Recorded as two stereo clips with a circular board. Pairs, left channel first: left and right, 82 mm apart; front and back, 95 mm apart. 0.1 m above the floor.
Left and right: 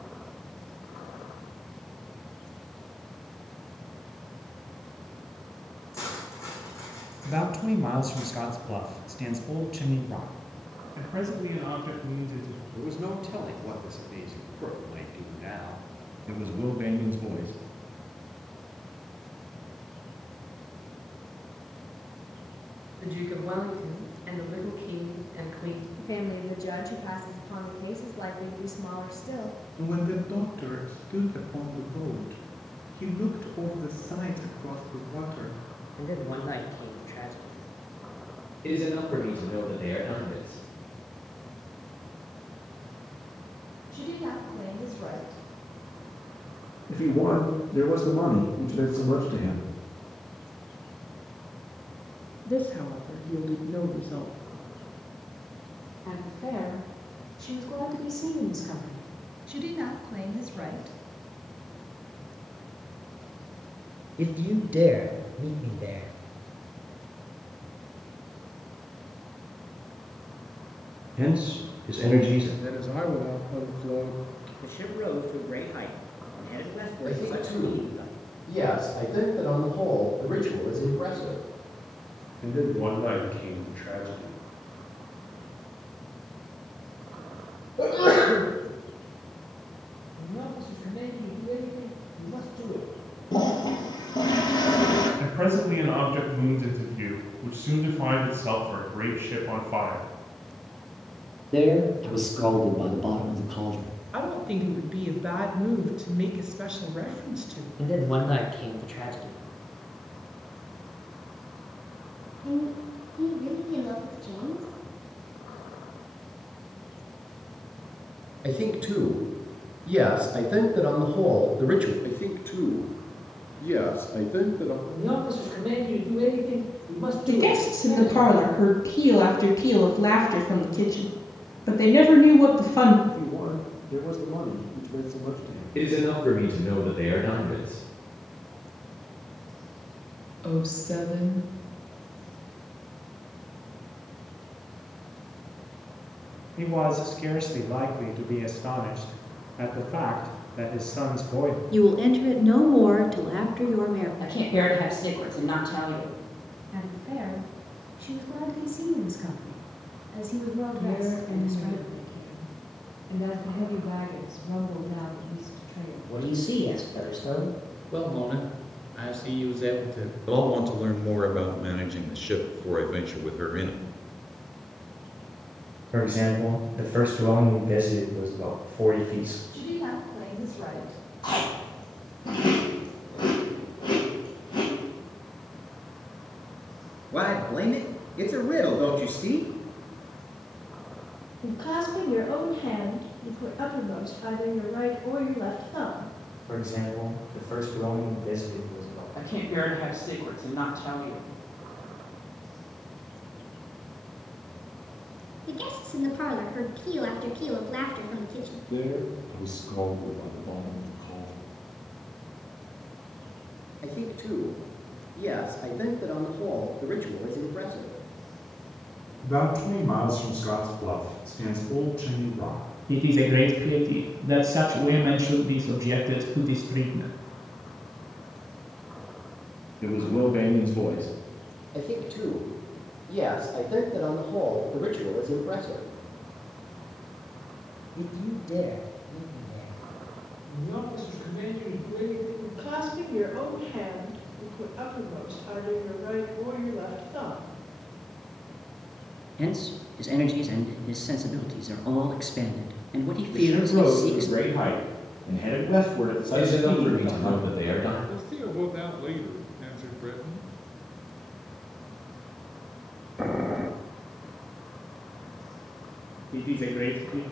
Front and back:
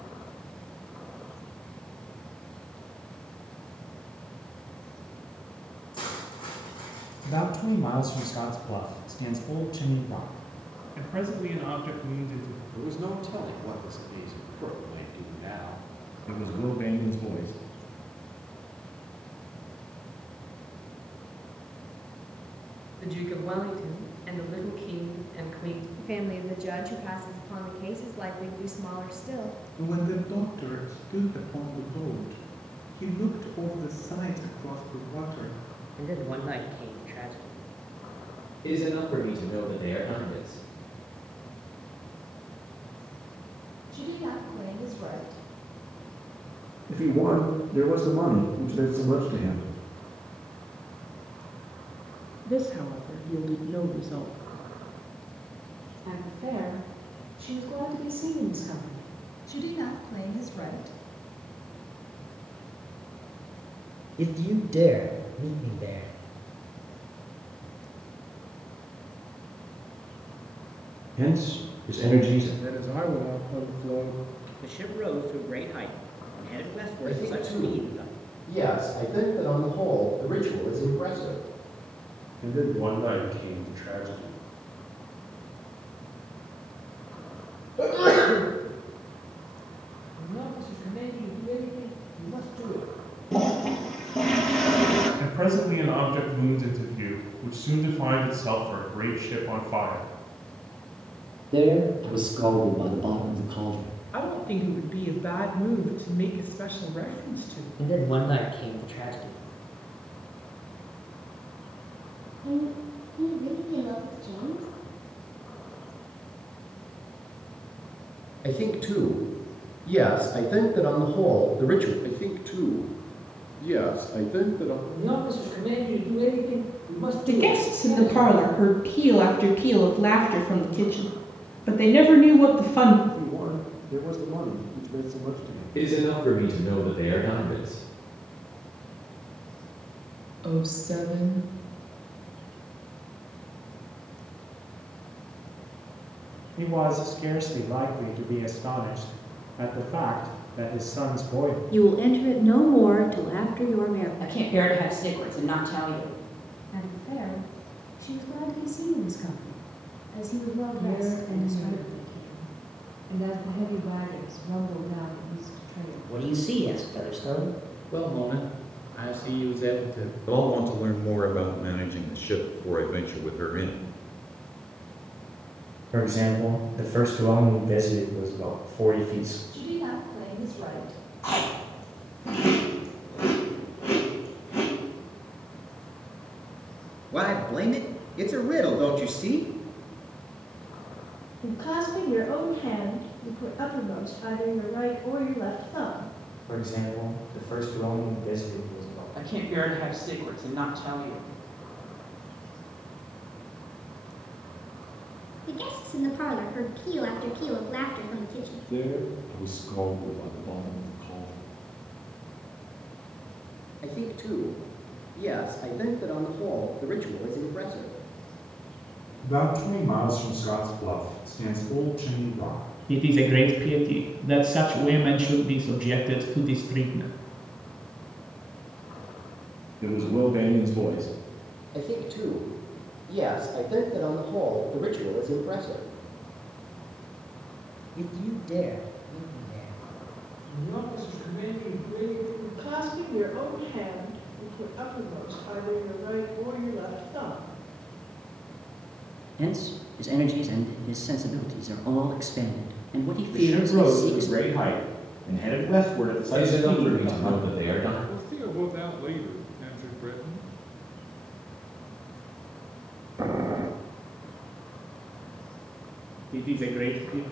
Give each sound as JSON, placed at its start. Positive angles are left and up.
{"t": 5.9, "sound": "cutlery clinking", "azimuth_deg": 35, "distance_m": 3.5}
{"t": 7.2, "sound": "a man speaking", "azimuth_deg": -5, "distance_m": 1.6}
{"t": 11.0, "sound": "a man speaking", "azimuth_deg": -125, "distance_m": 1.6}
{"t": 12.7, "sound": "a man speaking", "azimuth_deg": -170, "distance_m": 1.7}
{"t": 16.3, "sound": "a man speaking", "azimuth_deg": -45, "distance_m": 1.2}
{"t": 23.0, "sound": "a woman speaking", "azimuth_deg": -105, "distance_m": 1.4}
{"t": 26.0, "sound": "a woman speaking", "azimuth_deg": 100, "distance_m": 1.8}
{"t": 29.8, "sound": "a man speaking", "azimuth_deg": 35, "distance_m": 1.5}
{"t": 36.0, "sound": "a man speaking", "azimuth_deg": 110, "distance_m": 1.4}
{"t": 38.6, "sound": "a man speaking", "azimuth_deg": 25, "distance_m": 2.5}
{"t": 43.9, "sound": "a woman speaking", "azimuth_deg": 155, "distance_m": 3.0}
{"t": 46.9, "sound": "a man speaking", "azimuth_deg": 125, "distance_m": 1.9}
{"t": 52.5, "sound": "a woman speaking", "azimuth_deg": 105, "distance_m": 1.1}
{"t": 56.0, "sound": "a woman speaking", "azimuth_deg": 175, "distance_m": 3.5}
{"t": 59.5, "sound": "a woman speaking", "azimuth_deg": -20, "distance_m": 1.4}
{"t": 64.2, "sound": "a man speaking", "azimuth_deg": -150, "distance_m": 1.5}
{"t": 71.2, "sound": "a man speaking", "azimuth_deg": -155, "distance_m": 1.4}
{"t": 72.6, "sound": "a man speaking", "azimuth_deg": 160, "distance_m": 1.1}
{"t": 74.6, "sound": "a man speaking", "azimuth_deg": 100, "distance_m": 1.5}
{"t": 77.0, "sound": "a man speaking", "azimuth_deg": 60, "distance_m": 4.5}
{"t": 82.4, "sound": "a man speaking", "azimuth_deg": 155, "distance_m": 2.5}
{"t": 87.8, "sound": "a sneeze", "azimuth_deg": 75, "distance_m": 2.5}
{"t": 90.2, "sound": "a man speaking", "azimuth_deg": 90, "distance_m": 2.5}
{"t": 93.3, "sound": "a toilet flushing", "azimuth_deg": 85, "distance_m": 1.1}
{"t": 95.2, "sound": "a man speaking", "azimuth_deg": -140, "distance_m": 1.9}
{"t": 101.5, "sound": "a man speaking", "azimuth_deg": 175, "distance_m": 2.0}
{"t": 104.1, "sound": "a woman speaking", "azimuth_deg": -25, "distance_m": 1.4}
{"t": 107.8, "sound": "a man speaking", "azimuth_deg": 5, "distance_m": 2.5}
{"t": 112.4, "sound": "a woman speaking", "azimuth_deg": 170, "distance_m": 2.0}
{"t": 118.4, "sound": "a man speaking", "azimuth_deg": -45, "distance_m": 1.5}
{"t": 122.0, "sound": "a man speaking", "azimuth_deg": 55, "distance_m": 1.3}
{"t": 124.9, "sound": "a man speaking", "azimuth_deg": -170, "distance_m": 4.0}
{"t": 127.3, "sound": "a woman speaking", "azimuth_deg": 60, "distance_m": 2.0}
{"t": 133.1, "sound": "a man speaking", "azimuth_deg": 140, "distance_m": 2.0}
{"t": 135.8, "sound": "a man speaking", "azimuth_deg": 30, "distance_m": 2.0}
{"t": 140.4, "sound": "a woman speaking", "azimuth_deg": 165, "distance_m": 3.0}
{"t": 146.6, "sound": "a man speaking", "azimuth_deg": 165, "distance_m": 1.7}
{"t": 151.7, "sound": "a woman speaking", "azimuth_deg": 10, "distance_m": 1.2}
{"t": 154.2, "sound": "a woman speaking", "azimuth_deg": 65, "distance_m": 3.0}
{"t": 156.7, "sound": "a woman speaking", "azimuth_deg": -25, "distance_m": 1.3}
{"t": 160.8, "sound": "a woman speaking", "azimuth_deg": 135, "distance_m": 2.5}
{"t": 166.1, "sound": "a man speaking", "azimuth_deg": 90, "distance_m": 2.5}
{"t": 167.9, "sound": "a man speaking", "azimuth_deg": 15, "distance_m": 1.8}
{"t": 170.3, "sound": "a man speaking", "azimuth_deg": -5, "distance_m": 1.2}
{"t": 175.9, "sound": "a man speaking", "azimuth_deg": -150, "distance_m": 1.8}
{"t": 179.5, "sound": "a woman speaking", "azimuth_deg": 145, "distance_m": 3.0}
{"t": 181.2, "sound": "chewing", "azimuth_deg": 65, "distance_m": 3.0}
{"t": 187.1, "sound": "a man speaking", "azimuth_deg": 110, "distance_m": 1.5}
{"t": 191.4, "sound": "a woman speaking", "azimuth_deg": 55, "distance_m": 4.0}
{"t": 196.5, "sound": "a man speaking", "azimuth_deg": 40, "distance_m": 4.5}
{"t": 199.2, "sound": "a woman speaking", "azimuth_deg": 140, "distance_m": 3.0}
{"t": 205.5, "sound": "a woman speaking", "azimuth_deg": 40, "distance_m": 1.7}
{"t": 208.7, "sound": "a man speaking", "azimuth_deg": 65, "distance_m": 2.0}
{"t": 213.8, "sound": "a man speaking", "azimuth_deg": 50, "distance_m": 1.6}
{"t": 219.2, "sound": "a man speaking", "azimuth_deg": 20, "distance_m": 4.5}
{"t": 222.9, "sound": "a woman speaking", "azimuth_deg": -115, "distance_m": 1.3}
{"t": 229.8, "sound": "a man speaking", "azimuth_deg": 145, "distance_m": 2.0}
{"t": 231.7, "sound": "a man speaking", "azimuth_deg": 165, "distance_m": 3.0}
{"t": 238.0, "sound": "a man speaking", "azimuth_deg": 85, "distance_m": 1.8}
{"t": 240.5, "sound": "a man speaking", "azimuth_deg": 55, "distance_m": 4.5}
{"t": 242.4, "sound": "a woman speaking", "azimuth_deg": -165, "distance_m": 3.5}
{"t": 249.4, "sound": "a man speaking", "azimuth_deg": 175, "distance_m": 1.4}
{"t": 253.3, "sound": "a man speaking", "azimuth_deg": 75, "distance_m": 3.5}
{"t": 256.3, "sound": "a man speaking", "azimuth_deg": 130, "distance_m": 3.5}
{"t": 258.1, "sound": "a man speaking", "azimuth_deg": -160, "distance_m": 1.3}
{"t": 263.2, "sound": "boiling", "azimuth_deg": -175, "distance_m": 0.7}
{"t": 266.3, "sound": "a woman speaking", "azimuth_deg": 120, "distance_m": 1.4}